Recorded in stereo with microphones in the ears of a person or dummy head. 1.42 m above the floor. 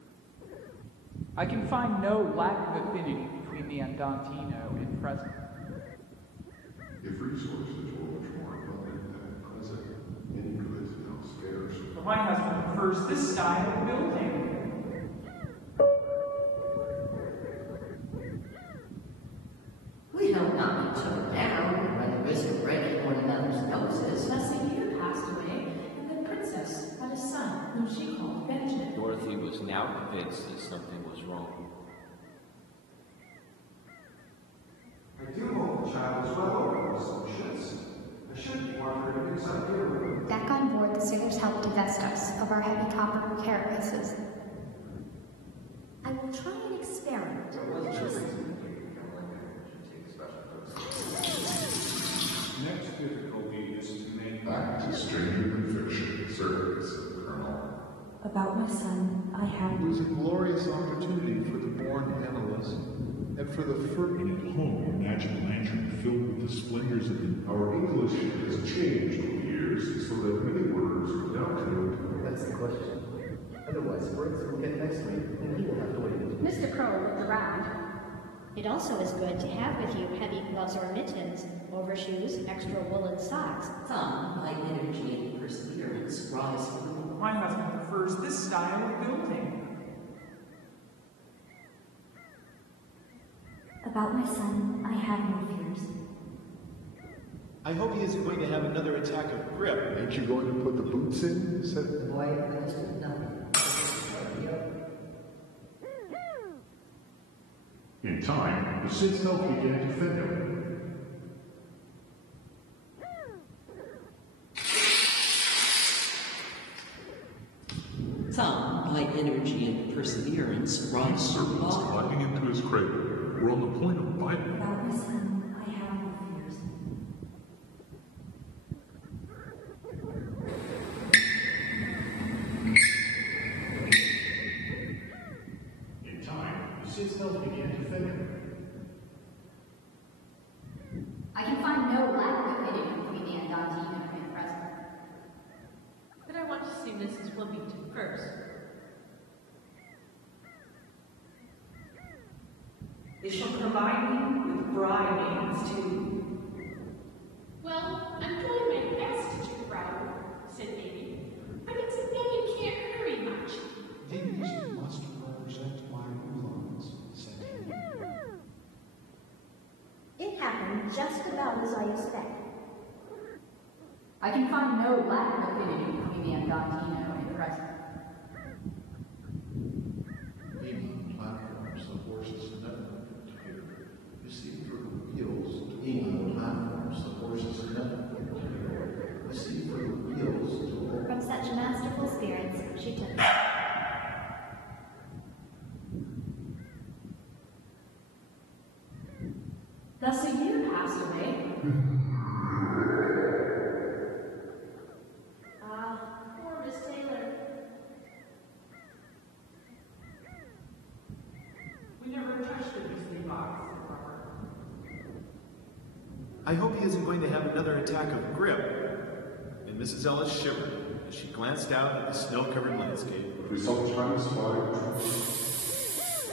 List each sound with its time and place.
1.4 s a woman speaking: 10° right (ahead or behind), 0.5 m
7.0 s a man speaking: 85° left, 3 m
11.9 s a woman speaking: 10° right (ahead or behind), 2 m
15.8 s a piano: 45° left (ahead or behind), 0.5 m
20.1 s a woman speaking: 85° left, 2 m
24.3 s a woman speaking: 65° left (ahead or behind), 1.9 m
29.0 s a man speaking: 30° left (ahead or behind), 0.7 m
35.2 s a man speaking: 85° left, 2 m
40.3 s a woman speaking: 70° right (ahead or behind), 0.9 m
46.0 s a woman speaking: 70° right (ahead or behind), 1.0 m
47.5 s a man speaking: 80° left, 3 m
50.7 s a running tap: 75° left (ahead or behind), 1.2 m
52.6 s a man speaking: 65° left (ahead or behind), 0.8 m
54.5 s a man speaking: 75° left (ahead or behind), 2.5 m
58.2 s a woman speaking: 20° right (ahead or behind), 0.9 m
59.8 s a man speaking: 25° right (ahead or behind), 0.9 m
64.2 s a man speaking: 40° left (ahead or behind), 0.7 m
67.5 s a man speaking: 50° right (ahead or behind), 2.5 m
72.2 s a man speaking: 10° right (ahead or behind), 1.4 m
76.4 s a woman speaking: 70° right (ahead or behind), 0.6 m
78.6 s a woman speaking: 35° right (ahead or behind), 0.7 m
83.8 s a woman speaking: 55° right (ahead or behind), 1.4 m
87.1 s a woman speaking: 65° right (ahead or behind), 1.1 m
93.8 s a woman speaking: 5° left (ahead or behind), 1.1 m
97.7 s a man speaking: 30° right (ahead or behind), 0.9 m
100.0 s a man speaking: 10° right (ahead or behind), 0.8 m
102.0 s a man speaking: 60° right (ahead or behind), 3 m
103.5 s breaking glass: 45° left (ahead or behind), 0.8 m
108.0 s a man speaking: 65° right (ahead or behind), 0.9 m
114.6 s tearing paper: 50° left (ahead or behind), 0.8 m
118.3 s a woman speaking: 35° left (ahead or behind), 0.7 m
121.0 s a man speaking: 80° left, 0.8 m
124.5 s a woman speaking: 55° left (ahead or behind), 2.5 m
130.5 s a squeak: 50° left (ahead or behind), 0.8 m
136.0 s a man speaking: 40° left (ahead or behind), 2 m
141.3 s a woman speaking: 75° left (ahead or behind), 2 m
146.3 s a woman speaking: 60° right (ahead or behind), 1.4 m
153.2 s a woman speaking: 20° right (ahead or behind), 2.5 m
157.6 s a woman speaking: 40° right (ahead or behind), 2.5 m
164.0 s a man speaking: 35° right (ahead or behind), 1.7 m
170.2 s a woman speaking: 15° left (ahead or behind), 0.8 m
174.2 s a woman speaking: 75° right (ahead or behind), 0.9 m
180.6 s a man speaking: 45° right (ahead or behind), 1.1 m
185.8 s a man speaking: 85° left, 2.5 m
191.1 s a woman speaking: 30° right (ahead or behind), 0.9 m
193.2 s a dog barking: 65° left (ahead or behind), 3 m
200.0 s a woman speaking: 40° left (ahead or behind), 1.7 m
201.6 s laughter: 10° right (ahead or behind), 1.2 m
205.6 s a woman speaking: 5° left (ahead or behind), 1.7 m
212.0 s a woman speaking: 85° left, 2.5 m
216.5 s a man speaking: 75° left (ahead or behind), 0.7 m
223.4 s a man speaking: 15° left (ahead or behind), 1.9 m
224.9 s a hiss: 25° right (ahead or behind), 2 m